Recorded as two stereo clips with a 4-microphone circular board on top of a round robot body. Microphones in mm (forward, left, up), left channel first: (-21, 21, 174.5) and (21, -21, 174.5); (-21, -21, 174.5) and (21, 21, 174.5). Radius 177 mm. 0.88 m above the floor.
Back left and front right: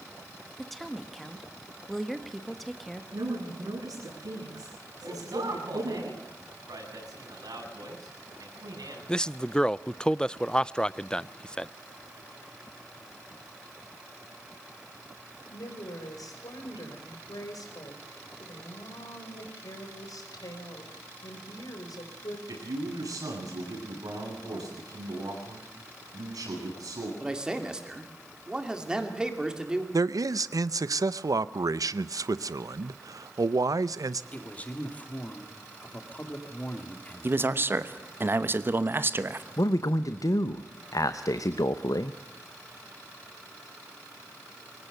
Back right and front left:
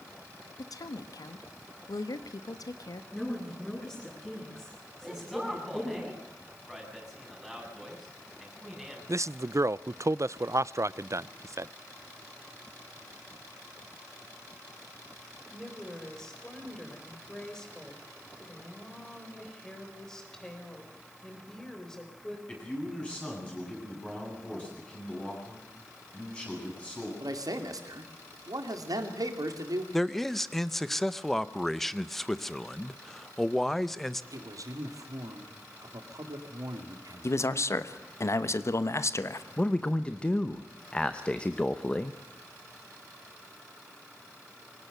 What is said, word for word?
But tell me, Count, will your people take care of you? No one noticed the things. They still obey. Cried Betsy in a loud voice, and Queen Anne. This is the girl who told us what Ostrog had done, he said. Nibbler is slender and graceful, with a long and hairless tail, and ears of good. If you and your sons will get the brown horse to King Walker, you shall get the sword. What I say, mister? What has them papers to do? There is, in successful operation in Switzerland, a wise and... It was in the form of a public warning. He was our serf, and I was his little master after. What are we going to do? Asked Stacy dolefully.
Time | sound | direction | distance
0.6 | a woman speaking | 135° right | 1.5 m
3.1 | a woman speaking | 50° right | 10 m
5.0 | a man speaking | 45° right | 7 m
9.1 | a man speaking | 65° left | 0.5 m
15.5 | a woman speaking | 145° left | 4.5 m
22.5 | a man speaking | 60° right | 9.5 m
27.2 | a man speaking | 35° left | 2.5 m
29.9 | a man speaking | 50° right | 0.8 m
34.3 | a man speaking | 70° left | 2.5 m
37.2 | a man speaking | 95° right | 1.1 m
39.6 | a man speaking | 155° left | 0.8 m